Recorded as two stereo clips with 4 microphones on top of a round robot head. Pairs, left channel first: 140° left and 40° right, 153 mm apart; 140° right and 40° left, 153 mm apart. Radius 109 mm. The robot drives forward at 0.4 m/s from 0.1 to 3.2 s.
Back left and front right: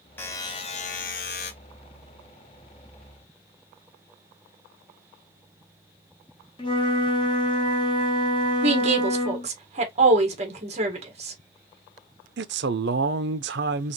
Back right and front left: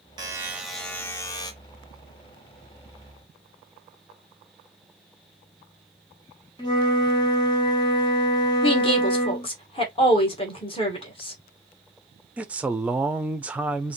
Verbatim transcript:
Green Gables folks had always been conservatives. It's a long time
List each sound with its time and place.
0.2 s a buzzer: 75° left, 0.6 m; by 1.5 s 155° left, 0.7 m
6.6 s a flute: straight behind, 0.9 m
8.6 s a woman speaking: 85° right, 1.7 m
12.4 s a man speaking: 45° right, 0.6 m